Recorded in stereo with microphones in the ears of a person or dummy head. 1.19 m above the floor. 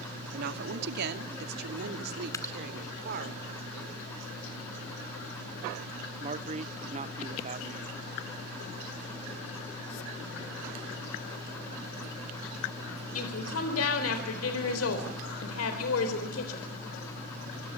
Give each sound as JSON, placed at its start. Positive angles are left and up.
{"t": 0.3, "sound": "a woman speaking", "side_deg": -60, "distance_m": 2.5}
{"t": 2.3, "sound": "dripping", "side_deg": 15, "distance_m": 2.5}
{"t": 6.2, "sound": "a man speaking", "side_deg": -35, "distance_m": 0.9}
{"t": 13.1, "sound": "a woman speaking", "side_deg": 90, "distance_m": 4.0}